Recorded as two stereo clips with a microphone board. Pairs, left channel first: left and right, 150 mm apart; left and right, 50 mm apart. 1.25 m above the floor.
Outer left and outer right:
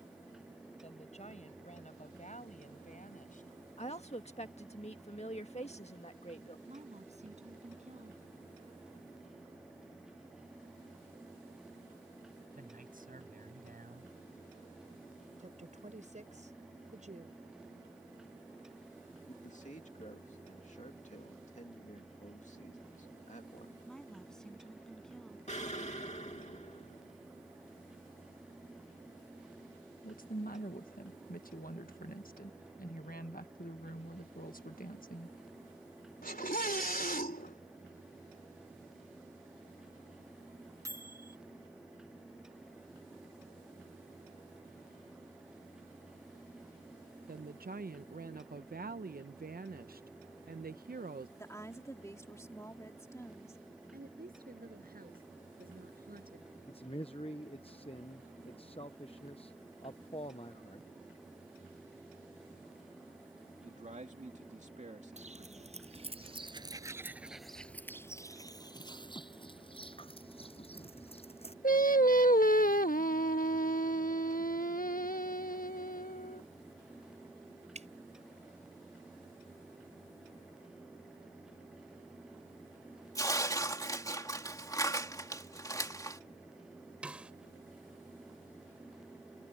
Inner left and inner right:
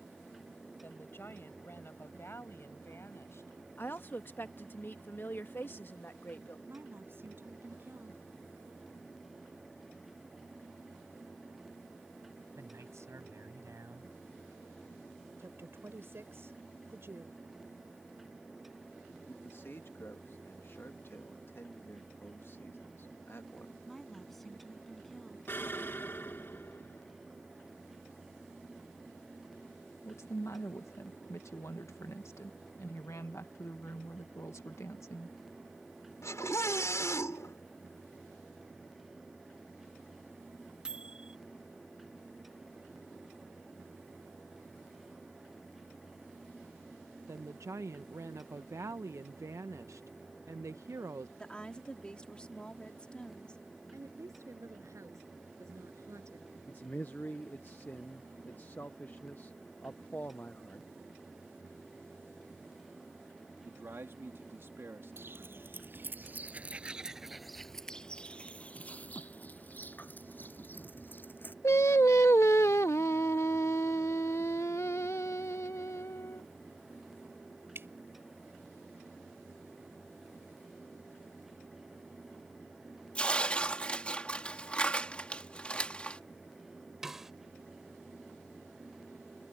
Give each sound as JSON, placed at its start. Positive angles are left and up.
{"t": 0.8, "sound": "a woman speaking", "side_deg": 50}
{"t": 3.8, "sound": "a woman speaking", "side_deg": 45}
{"t": 6.7, "sound": "a woman speaking", "side_deg": -50}
{"t": 12.6, "sound": "a man speaking", "side_deg": -65}
{"t": 15.4, "sound": "a woman speaking", "side_deg": -55}
{"t": 19.3, "sound": "a man speaking", "side_deg": 55}
{"t": 23.9, "sound": "a woman speaking", "side_deg": 5}
{"t": 25.5, "sound": "an explosion", "side_deg": 50}
{"t": 30.0, "sound": "a woman speaking", "side_deg": 70}
{"t": 36.2, "sound": "a scream", "side_deg": 75}
{"t": 40.9, "sound": "a microwave", "side_deg": -20}
{"t": 47.3, "sound": "a woman speaking", "side_deg": -85}
{"t": 51.4, "sound": "a woman speaking", "side_deg": 20}
{"t": 53.9, "sound": "a woman speaking", "side_deg": -80}
{"t": 56.7, "sound": "a man speaking", "side_deg": 40}
{"t": 63.6, "sound": "a man speaking", "side_deg": -55}
{"t": 65.2, "sound": "footsteps", "side_deg": -50}
{"t": 71.6, "sound": "singing", "side_deg": 70}
{"t": 77.8, "sound": "dripping", "side_deg": -50}
{"t": 83.2, "sound": "tearing paper", "side_deg": 25}
{"t": 87.0, "sound": "a snare drum", "side_deg": -5}